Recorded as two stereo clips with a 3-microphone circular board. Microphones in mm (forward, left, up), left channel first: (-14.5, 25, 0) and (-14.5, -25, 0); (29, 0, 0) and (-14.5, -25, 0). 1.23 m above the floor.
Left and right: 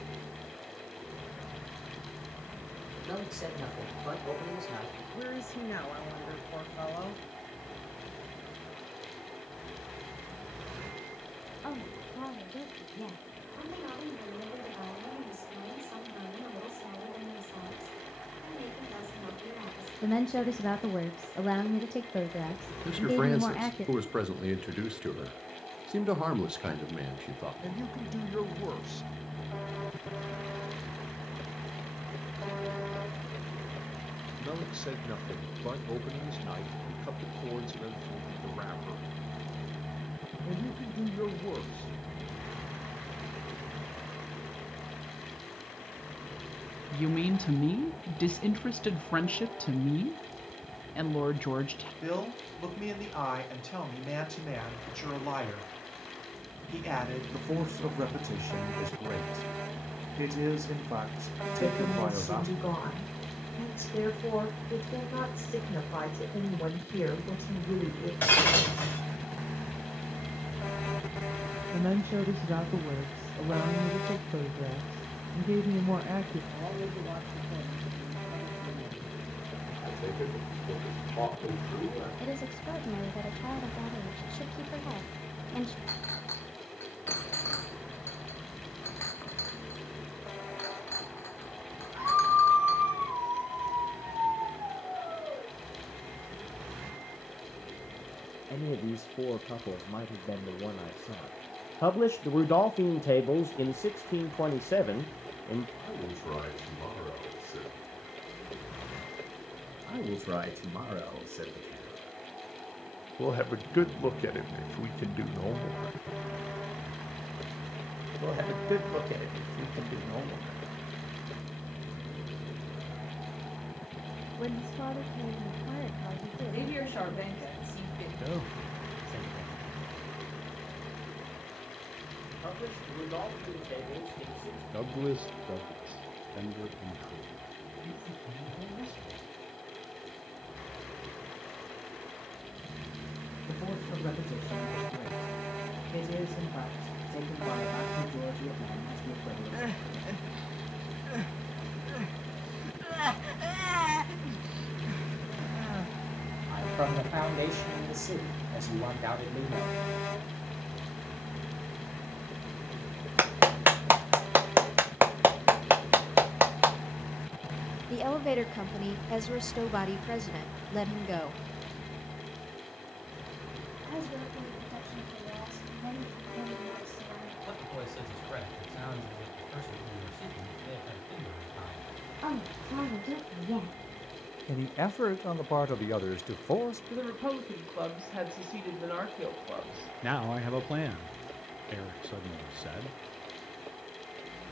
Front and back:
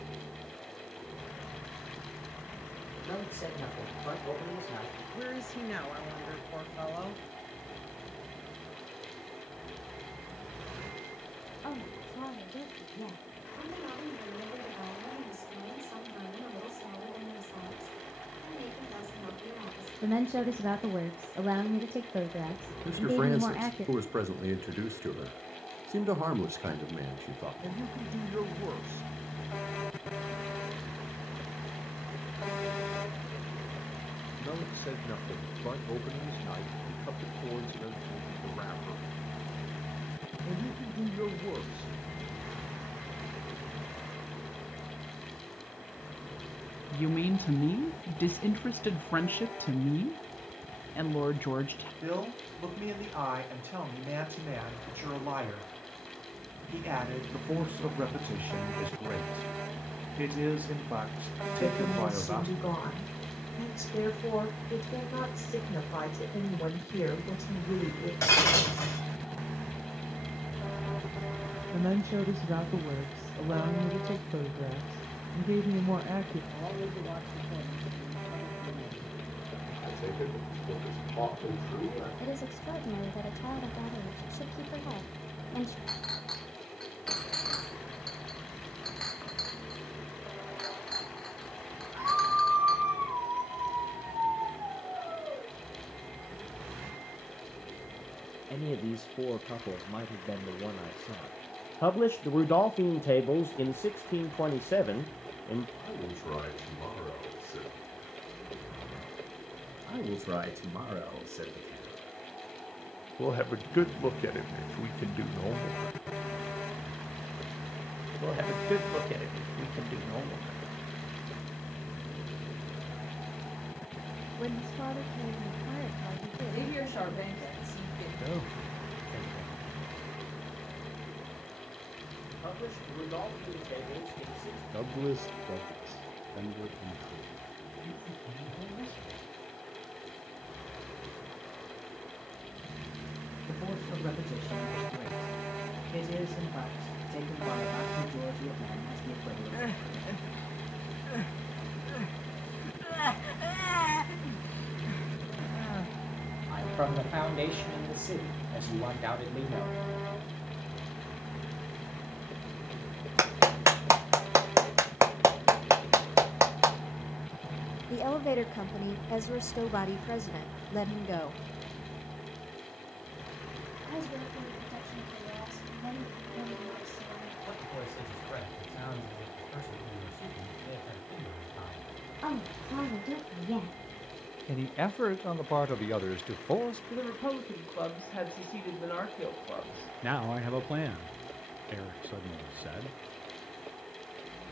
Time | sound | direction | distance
3.0 | a man speaking | 15° right | 4 m
5.1 | a woman speaking | 115° left | 1.5 m
11.6 | a woman speaking | 25° left | 2 m
13.6 | a woman speaking | 125° right | 5 m
20.0 | a woman speaking | 165° left | 1.0 m
22.9 | a man speaking | 165° right | 1.0 m
27.6 | a woman speaking | 175° left | 0.7 m
34.4 | a man speaking | 20° right | 0.9 m
40.5 | a woman speaking | 150° left | 0.9 m
46.9 | a woman speaking | 40° left | 0.7 m
52.0 | a man speaking | 165° left | 3 m
57.3 | a man speaking | 95° right | 2 m
61.6 | a woman speaking | 45° left | 4 m
68.2 | breaking glass | 40° left | 5 m
71.7 | a woman speaking | 130° right | 0.8 m
76.5 | a man speaking | 75° right | 2 m
79.8 | a man speaking | 55° left | 5 m
82.2 | a woman speaking | 20° left | 1.2 m
85.9 | a clink | 110° left | 1.1 m
91.9 | a scream | 115° right | 3.5 m
98.5 | a man speaking | 110° left | 0.8 m
101.8 | a man speaking | 65° left | 0.6 m
105.8 | a man speaking | 65° left | 4 m
109.8 | a man speaking | 125° right | 1.4 m
113.2 | a man speaking | 60° left | 0.9 m
118.2 | a man speaking | 85° right | 1.6 m
124.4 | a woman speaking | 100° left | 0.7 m
126.5 | a woman speaking | 45° left | 3.5 m
128.2 | a man speaking | 20° right | 1.0 m
132.4 | a man speaking | 40° left | 4.5 m
134.7 | a man speaking | 155° right | 0.7 m
137.8 | a man speaking | 25° right | 5.5 m
143.5 | a man speaking | 130° left | 2 m
149.5 | crying | 25° right | 0.7 m
156.5 | a man speaking | 90° right | 3 m
163.2 | a clap | 135° right | 0.9 m
167.9 | a woman speaking | 10° left | 0.6 m
173.8 | a woman speaking | 130° right | 2.5 m
177.4 | a man speaking | 5° left | 4.5 m
182.2 | a woman speaking | 80° right | 1.9 m
184.5 | a man speaking | 95° left | 0.6 m
186.9 | a woman speaking | 25° right | 2 m
190.0 | a man speaking | 135° right | 0.6 m